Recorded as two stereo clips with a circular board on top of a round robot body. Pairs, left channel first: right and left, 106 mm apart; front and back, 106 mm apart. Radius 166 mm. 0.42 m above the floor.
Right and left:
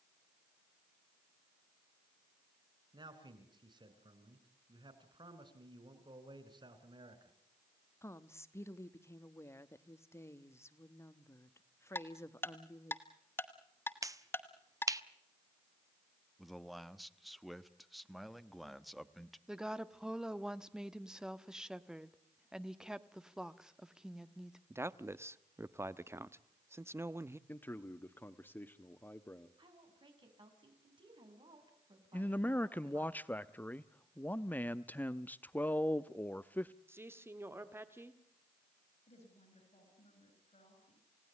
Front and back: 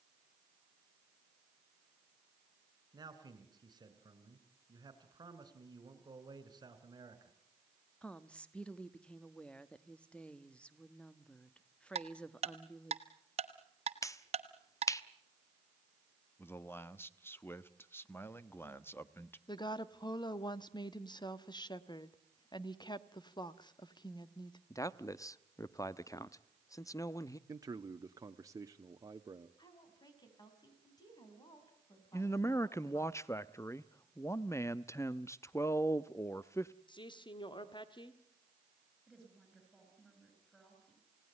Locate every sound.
2.9 s a man speaking: 130° left, 3.5 m
8.0 s a woman speaking: 65° right, 1.4 m
11.9 s ticking: 160° right, 1.4 m
14.0 s a finger snap: 50° left, 1.3 m
16.4 s a man speaking: 5° left, 1.3 m
19.5 s a woman speaking: 10° left, 1.2 m
24.7 s a man speaking: 40° left, 0.9 m
27.5 s a man speaking: 150° right, 1.2 m
29.6 s a woman speaking: 50° left, 6 m
32.1 s a man speaking: 30° right, 0.8 m
36.9 s a man speaking: 30° left, 1.8 m
39.1 s a woman speaking: 85° right, 8 m